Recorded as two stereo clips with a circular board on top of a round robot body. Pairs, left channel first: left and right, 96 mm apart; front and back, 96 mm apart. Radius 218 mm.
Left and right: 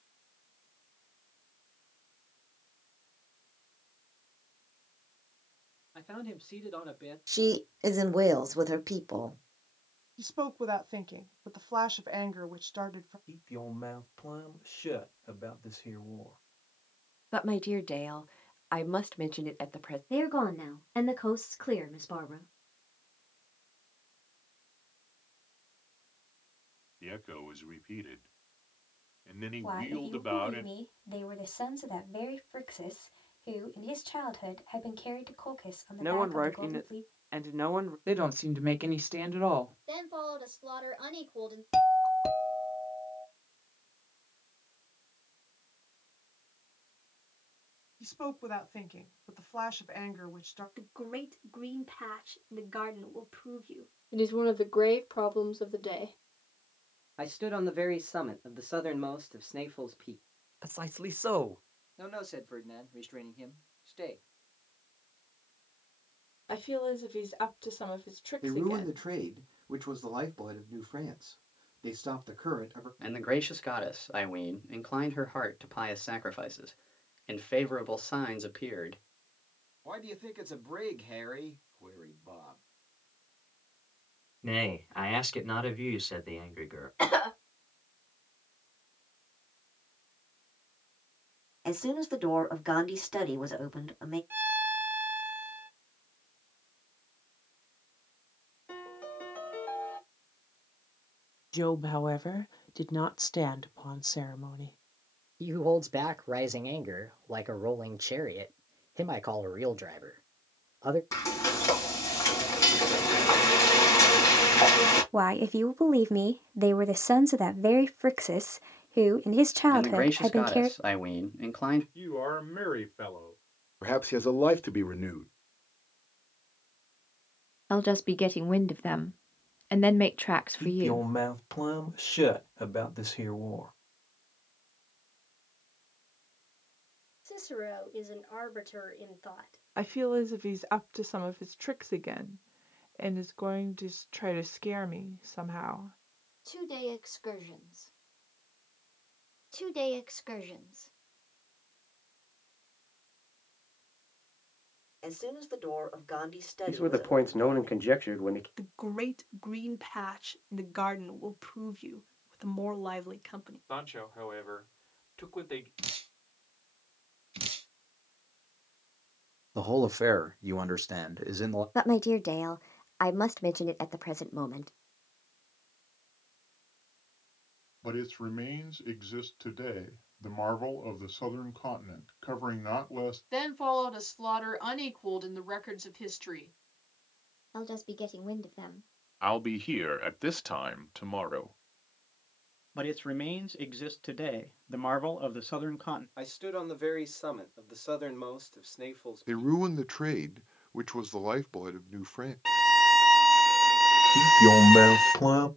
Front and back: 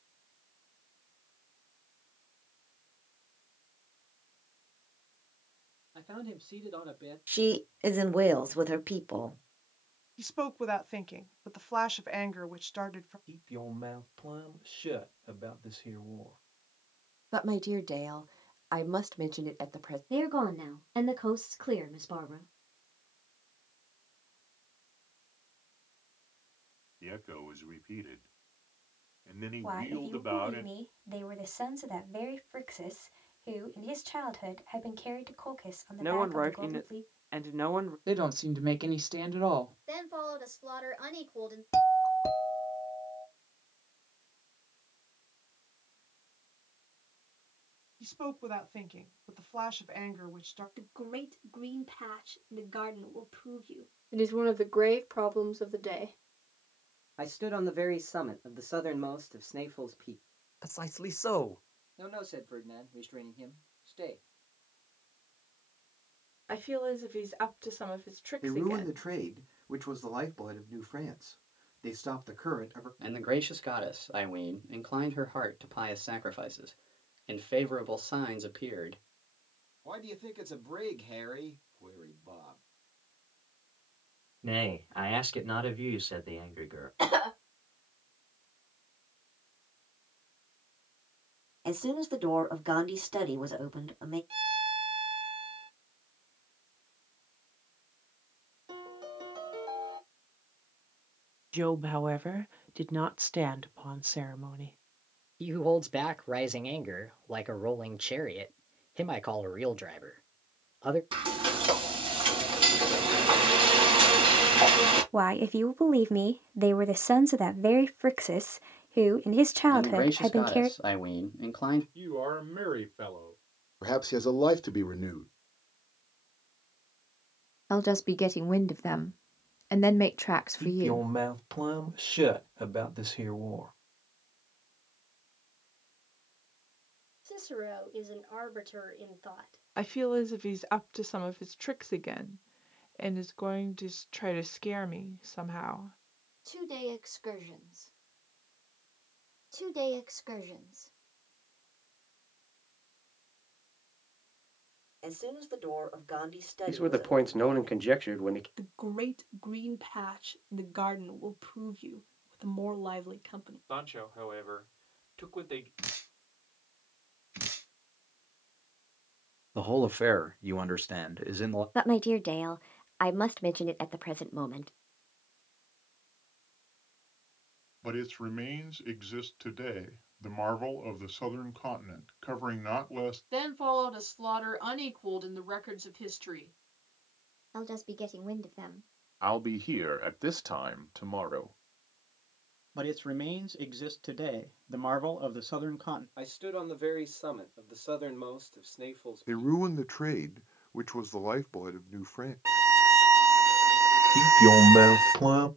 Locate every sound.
6.0 s a man speaking: 165° left, 1.9 m
7.3 s a woman speaking: 120° right, 1.1 m
10.2 s a woman speaking: 95° right, 1.1 m
13.3 s a man speaking: 150° left, 2.5 m
17.3 s a woman speaking: 155° left, 1.3 m
20.1 s a woman speaking: 155° left, 1.8 m
27.0 s a man speaking: 170° left, 1.6 m
29.6 s a woman speaking: 120° left, 3 m
36.0 s a woman speaking: 135° right, 0.9 m
38.1 s a woman speaking: 155° right, 1.5 m
39.9 s a woman speaking: 120° right, 2 m
41.7 s a doorbell: straight ahead, 1.6 m
48.0 s a woman speaking: 150° left, 3 m
50.8 s a woman speaking: 170° right, 2.5 m
54.1 s a woman speaking: 125° left, 2.0 m
57.2 s a man speaking: 155° right, 1.3 m
60.6 s a man speaking: 40° right, 0.8 m
62.0 s a man speaking: 175° left, 2 m
66.5 s a woman speaking: 110° left, 3 m
68.4 s a man speaking: 125° right, 1.8 m
73.0 s a man speaking: 165° left, 2 m
79.8 s a man speaking: 170° right, 2.5 m
84.4 s a man speaking: 175° left, 3 m
87.0 s a cough: 165° left, 3 m
91.7 s a woman speaking: 175° right, 3 m
94.3 s a violin: 160° right, 0.7 m
98.7 s a piano: 160° left, 1.8 m
101.5 s a woman speaking: 115° left, 1.0 m
105.4 s a man speaking: 105° right, 0.9 m
111.1 s frying: 150° left, 2.5 m
115.1 s a woman speaking: 130° right, 1.0 m
119.7 s a man speaking: 15° left, 1.1 m
122.0 s a man speaking: 155° left, 2.5 m
123.8 s a man speaking: 25° left, 1.1 m
127.7 s a woman speaking: 30° left, 0.8 m
130.6 s a man speaking: 145° left, 2 m
137.2 s a woman speaking: 145° left, 2.5 m
139.8 s a woman speaking: 70° right, 0.9 m
146.4 s a woman speaking: 135° left, 2 m
149.5 s a woman speaking: 165° left, 1.6 m
155.0 s a woman speaking: 165° left, 3.5 m
156.7 s a man speaking: 90° left, 1.4 m
158.6 s a woman speaking: straight behind, 1.3 m
163.7 s a man speaking: 165° left, 3 m
165.8 s dripping: 110° right, 0.5 m
169.6 s a man speaking: 125° right, 1.0 m
171.8 s a woman speaking: 60° left, 0.8 m
177.8 s a man speaking: 90° left, 1.9 m
183.3 s a woman speaking: 170° left, 3 m
187.5 s a woman speaking: 130° left, 1.7 m
189.2 s a man speaking: 175° left, 1.1 m
192.8 s a man speaking: 160° left, 1.2 m
196.2 s a man speaking: 175° left, 2.5 m
199.3 s a man speaking: 20° right, 0.8 m
202.4 s a violin: straight behind, 1.3 m
204.2 s a man speaking: 140° left, 1.7 m